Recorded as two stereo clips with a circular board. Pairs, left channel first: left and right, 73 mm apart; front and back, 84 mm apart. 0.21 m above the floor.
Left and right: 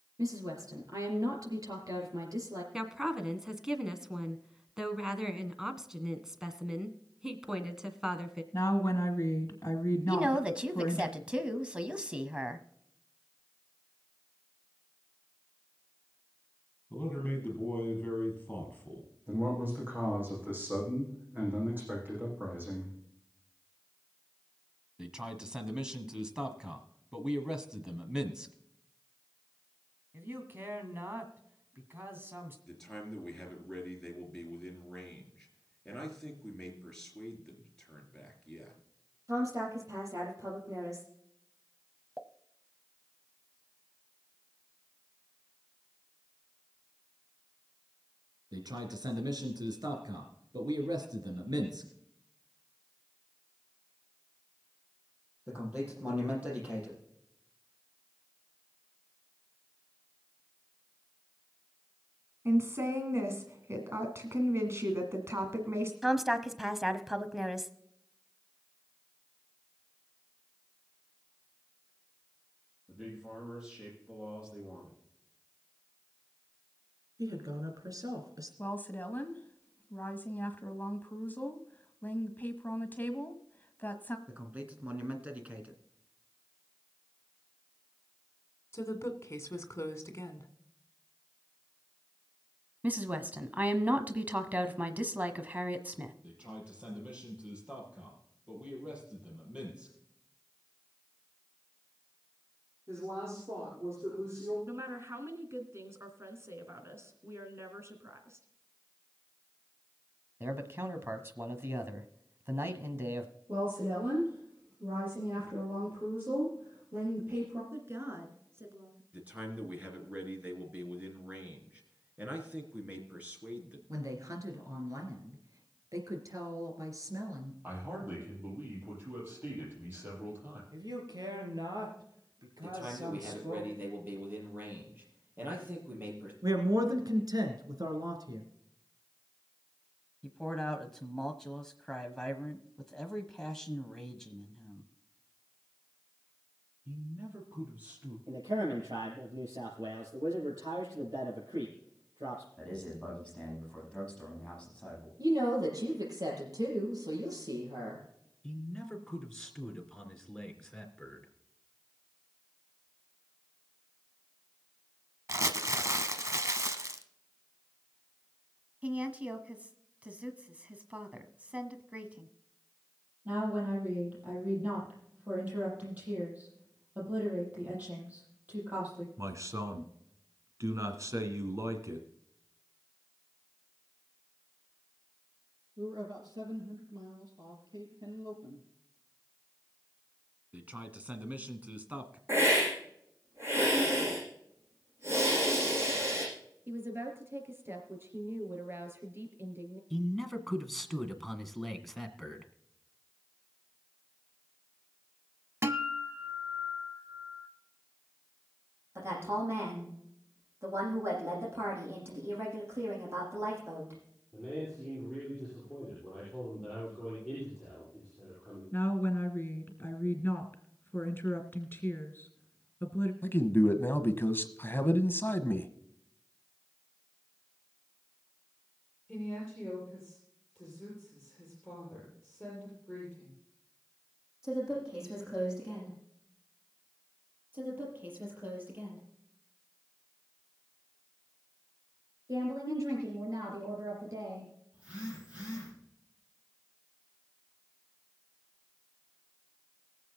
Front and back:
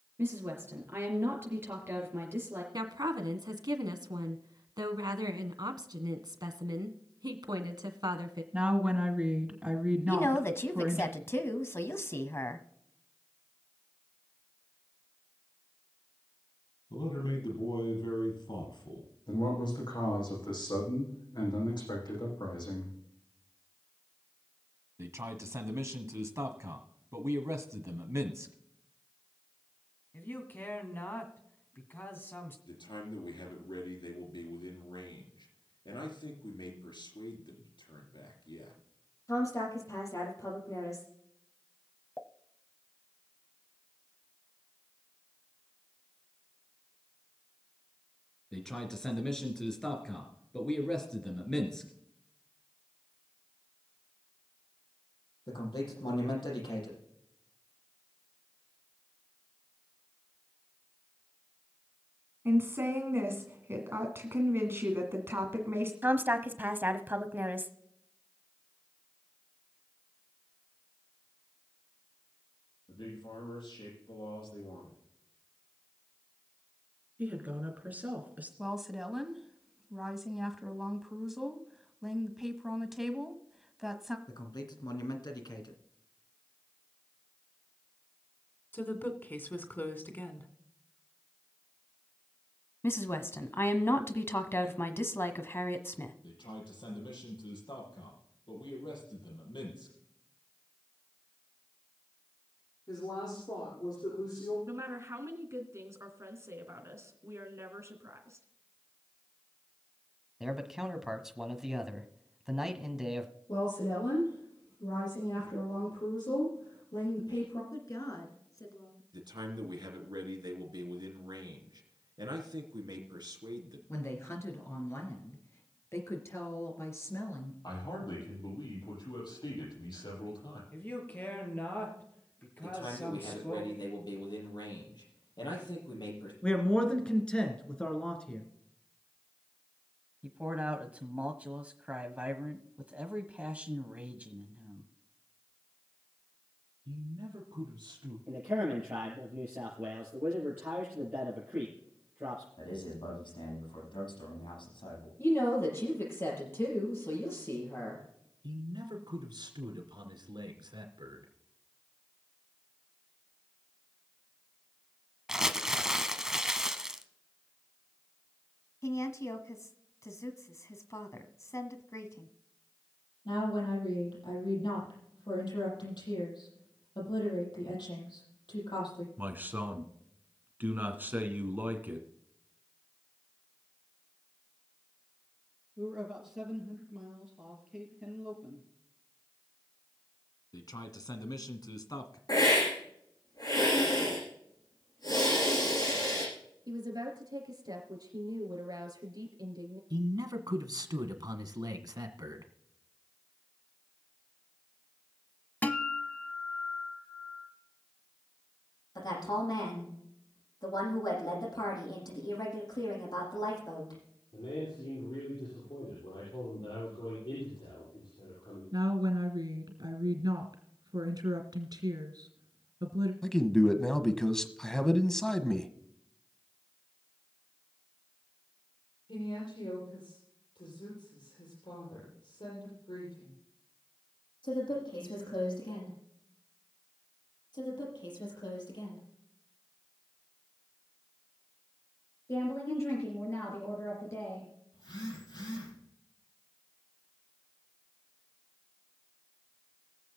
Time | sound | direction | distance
0.2 | a woman speaking | 120° right | 4.5 m
2.7 | a woman speaking | 170° right | 1.7 m
8.5 | a woman speaking | 115° left | 1.4 m
10.1 | a woman speaking | 25° right | 1.1 m
16.9 | a man speaking | 20° left | 5 m
19.3 | a man speaking | 25° right | 8.5 m
25.0 | a man speaking | 160° right | 1.3 m
30.1 | a man speaking | 50° right | 2 m
32.7 | a man speaking | 10° left | 4 m
39.3 | a woman speaking | 50° right | 5.5 m
42.2 | a pop | 5° right | 0.9 m
48.5 | a man speaking | 80° right | 2.5 m
55.5 | a man speaking | 20° right | 6.5 m
62.5 | a woman speaking | 125° right | 1.9 m
66.0 | a woman speaking | 175° right | 1.1 m
72.9 | a man speaking | 10° right | 8 m
77.2 | a woman speaking | 110° right | 3.5 m
78.6 | a woman speaking | 95° left | 1.5 m
84.3 | a man speaking | 20° right | 2.5 m
88.7 | a woman speaking | 60° left | 1.9 m
92.8 | a woman speaking | 35° right | 1.2 m
96.2 | a man speaking | 15° right | 6 m
102.9 | a woman speaking | 40° right | 8 m
104.7 | a woman speaking | 130° right | 2.5 m
110.4 | a man speaking | 100° right | 1.3 m
113.5 | a woman speaking | 30° right | 4.5 m
117.7 | a woman speaking | 40° right | 3 m
119.1 | a man speaking | 155° right | 3 m
123.9 | a woman speaking | 55° right | 3 m
127.6 | a man speaking | 30° right | 7.5 m
130.7 | a man speaking | 65° right | 4.5 m
132.6 | a man speaking | 30° right | 5.5 m
136.4 | a man speaking | 75° right | 2.5 m
140.2 | a man speaking | 155° left | 1.1 m
146.8 | a man speaking | 145° right | 3.5 m
148.3 | a man speaking | 110° right | 5 m
152.6 | a man speaking | 10° left | 8.5 m
155.2 | a woman speaking | 60° right | 6 m
158.4 | a man speaking | 170° left | 3.5 m
165.3 | crumpling | 100° right | 1.1 m
168.8 | a woman speaking | 30° right | 1.3 m
173.2 | a woman speaking | 20° right | 8 m
179.2 | a man speaking | 115° right | 2 m
185.8 | a man speaking | 95° right | 5.5 m
190.5 | a man speaking | 25° right | 1.7 m
192.3 | a hiss | 35° right | 8 m
196.7 | a woman speaking | 145° right | 3.5 m
199.9 | a man speaking | straight behind | 1.6 m
205.6 | a guitar | 55° right | 0.9 m
208.9 | a woman speaking | 35° right | 8 m
214.3 | a man speaking | straight ahead | 7.5 m
218.7 | a woman speaking | 150° left | 3 m
223.2 | a man speaking | 80° left | 1.1 m
229.1 | a woman speaking | 5° left | 6.5 m
234.4 | a woman speaking | 5° right | 9 m
237.5 | a woman speaking | 25° right | 6.5 m
242.3 | a woman speaking | 50° right | 4.5 m
244.7 | a phone buzzing | 20° right | 7.5 m